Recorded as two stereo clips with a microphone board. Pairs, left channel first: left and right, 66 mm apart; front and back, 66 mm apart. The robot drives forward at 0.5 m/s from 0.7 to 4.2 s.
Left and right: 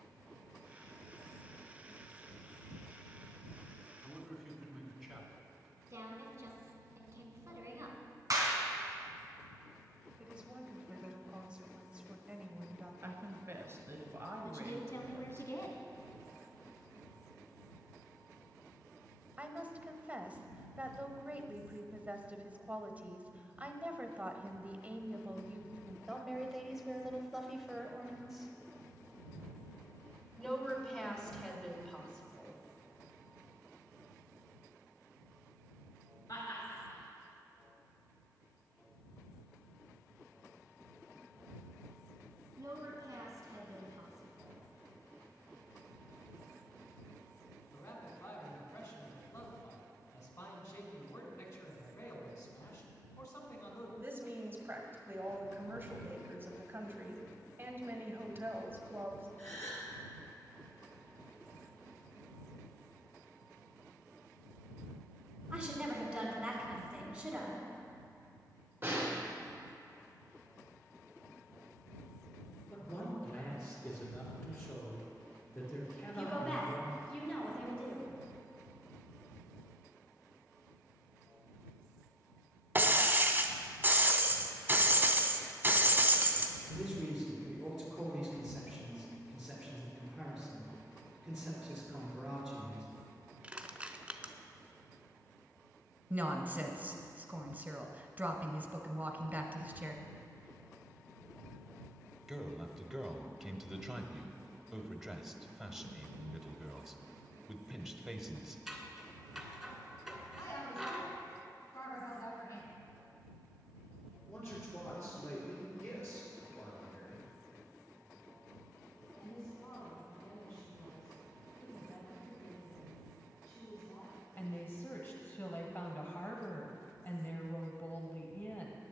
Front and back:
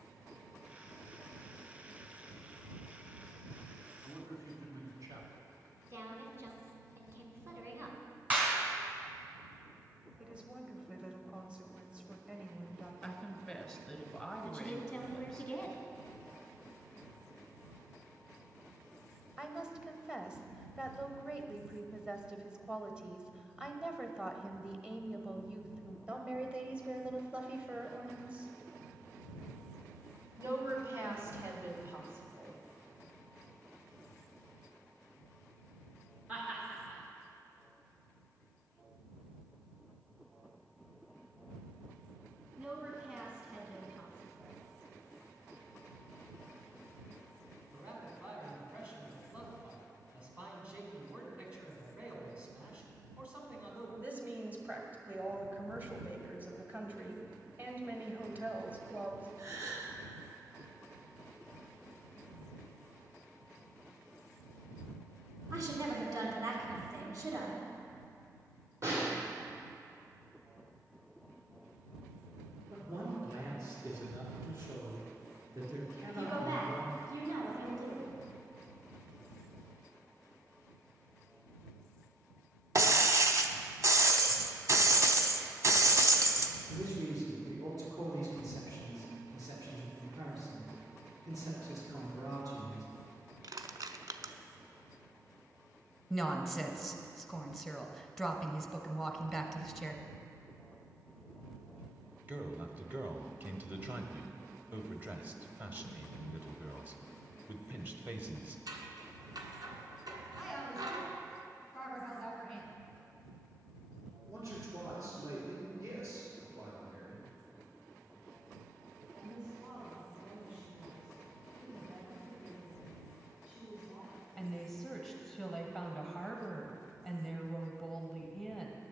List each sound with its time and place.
4.0 s a man speaking: straight behind, 2.5 m
5.9 s a woman speaking: 135° right, 2 m
8.3 s a clap: 120° right, 3 m
10.2 s a woman speaking: 135° right, 1.2 m
13.0 s a woman speaking: 85° right, 1.3 m
14.4 s a woman speaking: 80° left, 2 m
19.4 s a woman speaking: 125° right, 1.0 m
26.1 s a woman speaking: 175° right, 0.9 m
30.4 s a woman speaking: 160° left, 1.8 m
36.3 s laughter: 100° left, 4.5 m
42.6 s a woman speaking: 105° right, 1.8 m
47.7 s a man speaking: 110° left, 2.5 m
54.0 s a woman speaking: 130° right, 1.6 m
59.4 s a gasp: 145° left, 2.5 m
65.5 s a woman speaking: 170° right, 3 m
68.8 s a snare drum: 150° right, 3.5 m
72.7 s a man speaking: 135° left, 3.5 m
76.1 s a woman speaking: 155° left, 3.5 m
82.8 s breaking glass: 150° right, 0.7 m
86.7 s a man speaking: 175° right, 5 m
93.4 s crushing: 165° right, 0.6 m
96.1 s a woman speaking: 85° right, 1.0 m
102.3 s a man speaking: 175° right, 1.0 m
108.7 s scissors: straight behind, 1.5 m
110.4 s a woman speaking: 90° left, 3 m
114.2 s a man speaking: 140° left, 4.5 m
119.2 s a woman speaking: 120° left, 2 m
124.4 s a woman speaking: 80° left, 1.2 m